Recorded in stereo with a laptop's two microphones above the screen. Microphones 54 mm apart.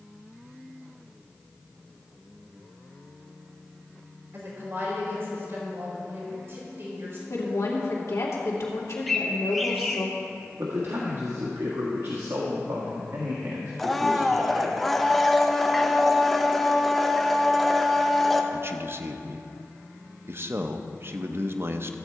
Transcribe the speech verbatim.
as it collided against the stone wall for nearly fifteen years. Could one forget the torture that nobles saw? But the tiny pieces of paper, which is seldom found in any hands, could prove invaluable. But she deceived me. If so, she would lose my estate.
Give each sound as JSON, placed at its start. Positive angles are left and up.
{"t": 4.3, "sound": "a woman speaking", "side_deg": -50, "distance_m": 4.0}
{"t": 7.3, "sound": "a woman speaking", "side_deg": 75, "distance_m": 2.0}
{"t": 9.1, "sound": "a bird", "side_deg": 5, "distance_m": 0.9}
{"t": 10.6, "sound": "a man speaking", "side_deg": -65, "distance_m": 1.5}
{"t": 13.8, "sound": "a blender", "side_deg": 5, "distance_m": 0.7}
{"t": 18.5, "sound": "a man speaking", "side_deg": -45, "distance_m": 0.5}